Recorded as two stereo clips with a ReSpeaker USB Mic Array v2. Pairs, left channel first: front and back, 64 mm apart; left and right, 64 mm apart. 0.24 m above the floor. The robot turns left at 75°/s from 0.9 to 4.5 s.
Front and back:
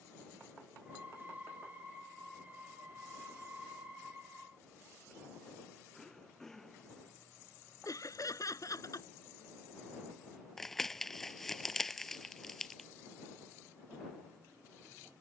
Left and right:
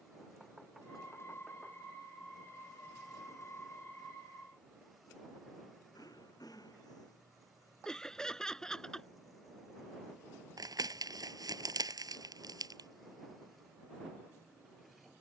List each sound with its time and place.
5.9 s throat clearing: 85° left
7.8 s laughter: 15° left
10.6 s crumpling: 85° right